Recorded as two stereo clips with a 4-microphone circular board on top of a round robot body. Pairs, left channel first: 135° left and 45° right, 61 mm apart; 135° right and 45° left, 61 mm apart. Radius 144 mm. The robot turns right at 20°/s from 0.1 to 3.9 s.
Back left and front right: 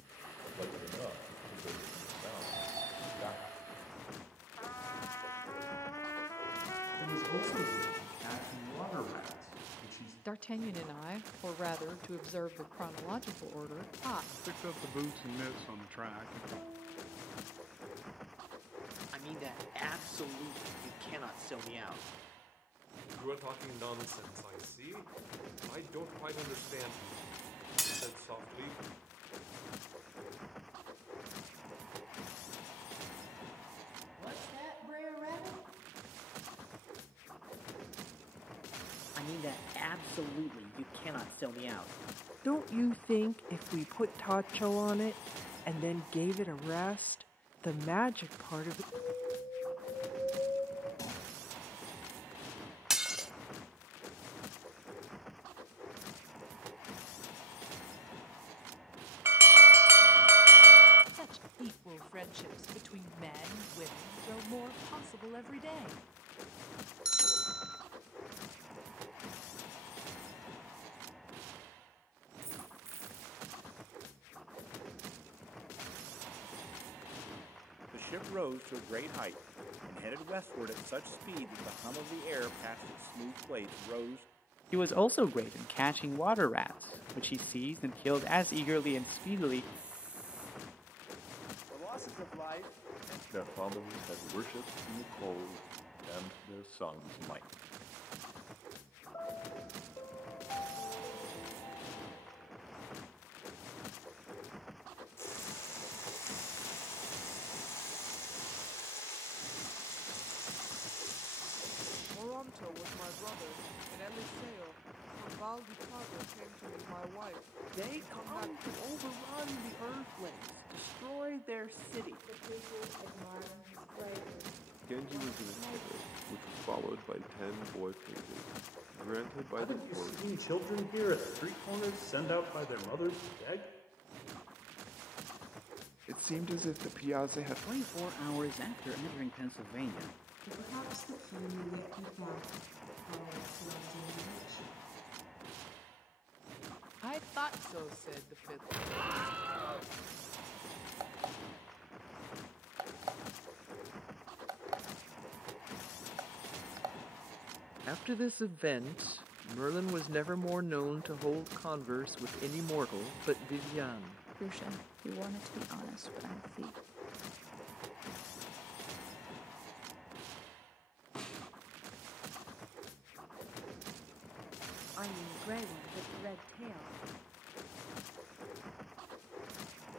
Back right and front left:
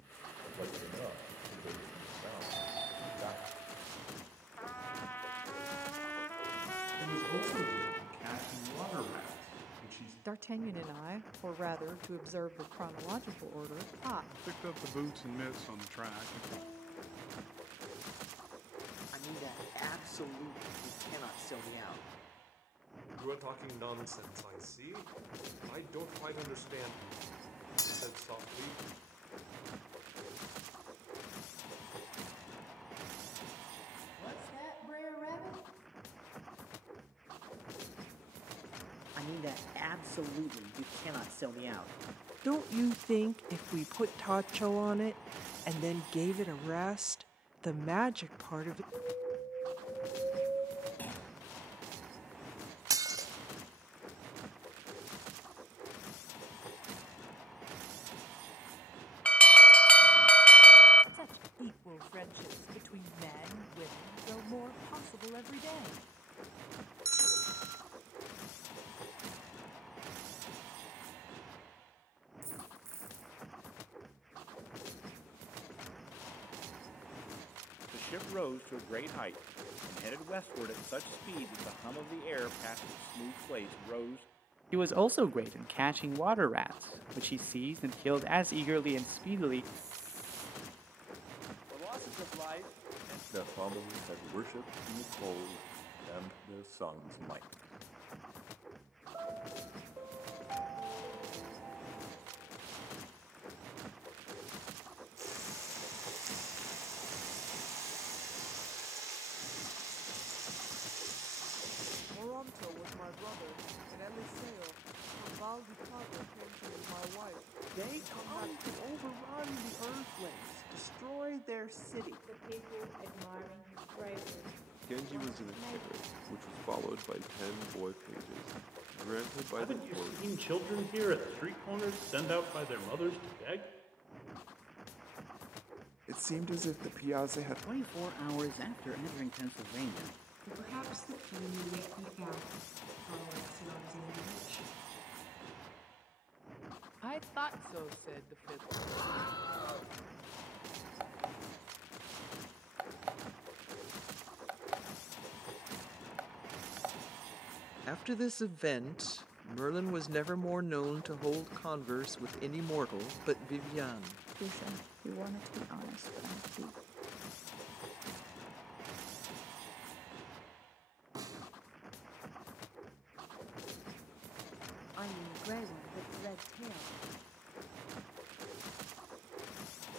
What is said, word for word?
바꿔주면 There was also a Captain Water Rat, which he's... D'Artagnan and I, or rather, to observe the chronological order, hot. Picked up the boots and mitts on the track. Anita, absolutely cannot sell me out. You are talking nonsense, I see. I don't quite understand you, he said softly. What's that, Brer Rabbit? Anita, absolutely, you cannot sell me out. Don't you think if we put Tacho on it and then gave it a rest, the magic part of it... Such equal friendships between men and women grow more possible every day. The ship rose to a great height and headed westward at such speed that the hum of the air past its smooth plates rose. He was also great in catching water rats, which he seized and killed as eagerly and speedily. The losses of life and their fathers had worshipped in the cold and their sons might. Toronto was my brother, and Eliseo from Val di Padre came to be my wife. They come to overrun the Earthlings, destroy their city. The people admire his bravery. Genji was in a ticket, which was followed by ten boy pages, granted by Haven't the court. Haven't you seen children here at the street corners sent out by their mothers to beg? It seemed as if the Piazza had twenty-four hours after entering Pennsylvania. Perhaps the few yet to pass I thought so, said the fiddler. After this event, Merlin was never more known to hold converse with any mortal but Viviane. Lucia, you wanted to be honest, but I'm weak. I mean the gray one with the red tail.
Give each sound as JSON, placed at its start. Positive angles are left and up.
{"t": 0.5, "sound": "a man speaking", "azimuth_deg": 15, "distance_m": 4.0}
{"t": 2.4, "sound": "a doorbell", "azimuth_deg": -30, "distance_m": 7.5}
{"t": 4.6, "sound": "a trumpet", "azimuth_deg": 170, "distance_m": 1.7}
{"t": 7.0, "sound": "a man speaking", "azimuth_deg": 95, "distance_m": 6.5}
{"t": 10.2, "sound": "a woman speaking", "azimuth_deg": 75, "distance_m": 1.0}
{"t": 14.3, "sound": "a man speaking", "azimuth_deg": -25, "distance_m": 0.6}
{"t": 16.5, "sound": "a guitar", "azimuth_deg": -100, "distance_m": 3.0}
{"t": 19.1, "sound": "a man speaking", "azimuth_deg": -120, "distance_m": 2.5}
{"t": 23.2, "sound": "a man speaking", "azimuth_deg": 5, "distance_m": 2.5}
{"t": 27.8, "sound": "dishes clattering", "azimuth_deg": -135, "distance_m": 0.9}
{"t": 34.2, "sound": "a woman speaking", "azimuth_deg": -80, "distance_m": 4.5}
{"t": 39.2, "sound": "a man speaking", "azimuth_deg": 80, "distance_m": 1.4}
{"t": 42.5, "sound": "a woman speaking", "azimuth_deg": 115, "distance_m": 0.6}
{"t": 48.9, "sound": "an alarm", "azimuth_deg": 90, "distance_m": 8.5}
{"t": 51.0, "sound": "a gunshot", "azimuth_deg": 160, "distance_m": 4.0}
{"t": 52.9, "sound": "dishes clattering", "azimuth_deg": 35, "distance_m": 1.0}
{"t": 59.2, "sound": "an alarm", "azimuth_deg": -70, "distance_m": 0.7}
{"t": 61.1, "sound": "a woman speaking", "azimuth_deg": -145, "distance_m": 1.0}
{"t": 67.0, "sound": "a bell", "azimuth_deg": 30, "distance_m": 0.9}
{"t": 72.4, "sound": "a dropped coin", "azimuth_deg": 0, "distance_m": 6.0}
{"t": 77.9, "sound": "a man speaking", "azimuth_deg": -85, "distance_m": 0.9}
{"t": 84.7, "sound": "a man speaking", "azimuth_deg": 90, "distance_m": 0.7}
{"t": 89.7, "sound": "a hiss", "azimuth_deg": 25, "distance_m": 8.5}
{"t": 91.7, "sound": "a man speaking", "azimuth_deg": 95, "distance_m": 2.0}
{"t": 93.3, "sound": "a man speaking", "azimuth_deg": 70, "distance_m": 1.8}
{"t": 97.5, "sound": "a crack", "azimuth_deg": -75, "distance_m": 6.5}
{"t": 99.1, "sound": "a piano", "azimuth_deg": 100, "distance_m": 3.5}
{"t": 105.2, "sound": "frying", "azimuth_deg": 85, "distance_m": 9.5}
{"t": 112.1, "sound": "a woman speaking", "azimuth_deg": 30, "distance_m": 0.9}
{"t": 117.7, "sound": "a woman speaking", "azimuth_deg": 10, "distance_m": 1.5}
{"t": 122.3, "sound": "a woman speaking", "azimuth_deg": -25, "distance_m": 2.5}
{"t": 124.9, "sound": "a man speaking", "azimuth_deg": -45, "distance_m": 1.3}
{"t": 129.6, "sound": "a man speaking", "azimuth_deg": 110, "distance_m": 3.0}
{"t": 136.1, "sound": "a woman speaking", "azimuth_deg": 15, "distance_m": 0.9}
{"t": 137.7, "sound": "a man speaking", "azimuth_deg": -175, "distance_m": 0.7}
{"t": 140.5, "sound": "a woman speaking", "azimuth_deg": 120, "distance_m": 9.5}
{"t": 147.0, "sound": "a woman speaking", "azimuth_deg": -170, "distance_m": 1.0}
{"t": 148.7, "sound": "an explosion", "azimuth_deg": -115, "distance_m": 0.9}
{"t": 151.0, "sound": "an alarm clock", "azimuth_deg": -20, "distance_m": 1.7}
{"t": 157.9, "sound": "a woman speaking", "azimuth_deg": -65, "distance_m": 0.6}
{"t": 164.4, "sound": "a woman speaking", "azimuth_deg": 35, "distance_m": 1.1}
{"t": 171.2, "sound": "a snare drum", "azimuth_deg": 55, "distance_m": 1.4}
{"t": 175.0, "sound": "a woman speaking", "azimuth_deg": -105, "distance_m": 1.0}